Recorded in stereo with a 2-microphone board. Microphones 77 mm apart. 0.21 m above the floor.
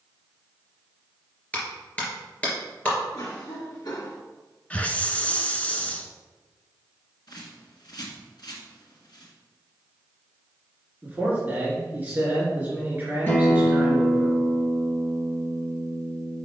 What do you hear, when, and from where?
1.5 s a clap: 20° left (ahead or behind), 3 m
3.1 s a cough: 55° left (ahead or behind), 2.5 m
4.7 s a hiss: 20° left (ahead or behind), 0.7 m
7.3 s a bird: 60° left (ahead or behind), 1.7 m
11.0 s a man speaking: 20° right (ahead or behind), 2.5 m
13.3 s a guitar: 30° left (ahead or behind), 2.5 m